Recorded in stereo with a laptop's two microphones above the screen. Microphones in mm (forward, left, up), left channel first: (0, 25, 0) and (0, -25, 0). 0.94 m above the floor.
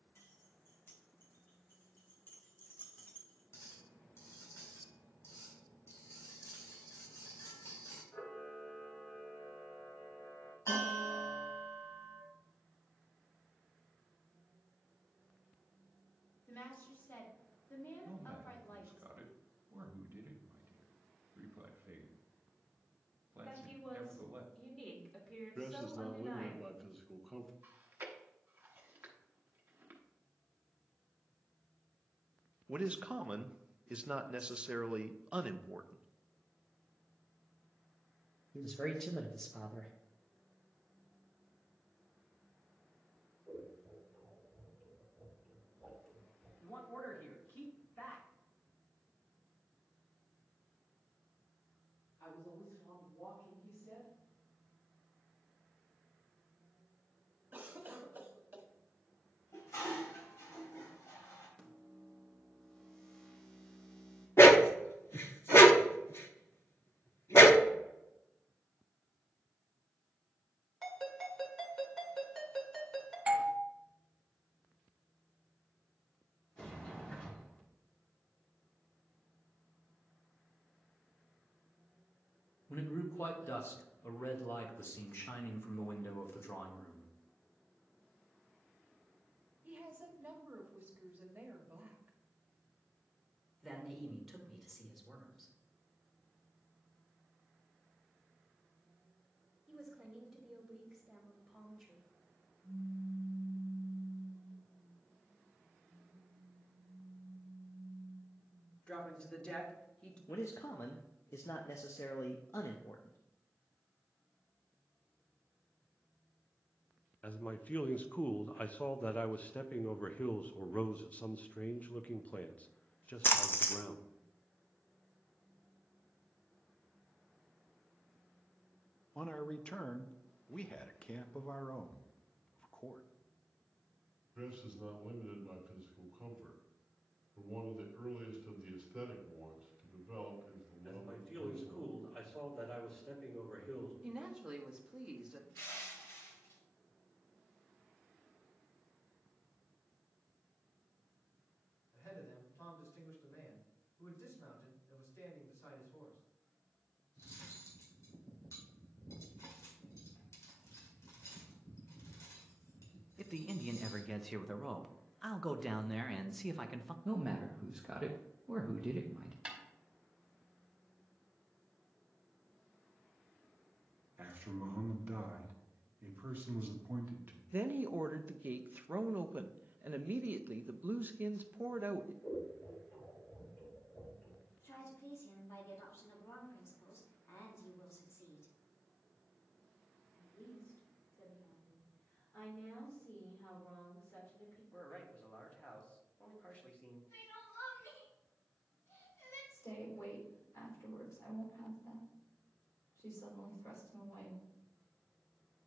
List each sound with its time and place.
0.1 s keys jangling: 55° left (ahead or behind), 3.5 m; by 3.4 s 25° left (ahead or behind), 1.4 m
3.5 s a clink: 65° left (ahead or behind), 2.5 m
8.1 s a camera shutter: 65° left (ahead or behind), 2 m
10.7 s a bell: 75° left (ahead or behind), 2.5 m
16.5 s a woman speaking: 45° left (ahead or behind), 2 m
18.1 s a man speaking: 45° right (ahead or behind), 1.4 m
23.4 s a woman speaking: 10° left (ahead or behind), 2.5 m
25.6 s a man speaking: centre (ahead or behind), 1.0 m
27.6 s chewing: 45° right (ahead or behind), 0.8 m
32.7 s a man speaking: 20° right (ahead or behind), 0.5 m
38.5 s a man speaking: 5° left (ahead or behind), 0.6 m
43.5 s scissors: 10° left (ahead or behind), 3 m
46.6 s a man speaking: 55° left (ahead or behind), 3 m
52.2 s a woman speaking: 75° left (ahead or behind), 3 m
57.5 s a cough: 45° right (ahead or behind), 1.3 m
59.5 s dishes clattering: 85° left, 3 m
61.6 s a microwave: 15° left (ahead or behind), 2.5 m
64.4 s a dog barking: 55° left (ahead or behind), 0.6 m
70.8 s a ringtone: 10° left (ahead or behind), 2.5 m
73.3 s a doorbell: 25° right (ahead or behind), 0.7 m
76.6 s a sliding door: 25° left (ahead or behind), 1.6 m
82.7 s a man speaking: 55° left (ahead or behind), 1.2 m
89.6 s a woman speaking: 30° right (ahead or behind), 1.9 m
93.6 s a man speaking: centre (ahead or behind), 2.5 m
99.7 s a woman speaking: 5° left (ahead or behind), 2.5 m
102.6 s a pop: 5° right (ahead or behind), 1.7 m
108.9 s a woman speaking: 20° left (ahead or behind), 2.5 m
110.3 s a man speaking: 70° left (ahead or behind), 0.6 m
117.2 s a man speaking: 30° left (ahead or behind), 0.5 m
123.2 s a splash: 45° left (ahead or behind), 0.5 m
129.2 s a man speaking: 25° left (ahead or behind), 0.7 m
134.3 s a man speaking: 15° right (ahead or behind), 3 m
140.8 s a man speaking: 15° left (ahead or behind), 2.5 m
144.0 s a woman speaking: 15° right (ahead or behind), 1.4 m
145.6 s crushing: 65° left (ahead or behind), 1.5 m
151.9 s a man speaking: 75° left (ahead or behind), 3.5 m
157.2 s cutlery clinking: 75° left (ahead or behind), 2 m
163.2 s a man speaking: centre (ahead or behind), 0.5 m
167.1 s a man speaking: 15° right (ahead or behind), 0.7 m
169.4 s a snare drum: 20° right (ahead or behind), 1.6 m
174.2 s a man speaking: 45° right (ahead or behind), 0.9 m
177.5 s a woman speaking: 40° right (ahead or behind), 0.5 m
182.2 s scissors: 35° left (ahead or behind), 3.5 m
184.6 s a woman speaking: 65° left (ahead or behind), 2 m
190.2 s a woman speaking: 65° left (ahead or behind), 3 m
194.7 s a man speaking: 25° left (ahead or behind), 1.3 m
197.1 s crying: 70° left (ahead or behind), 3.5 m
199.5 s a woman speaking: 80° left, 3.5 m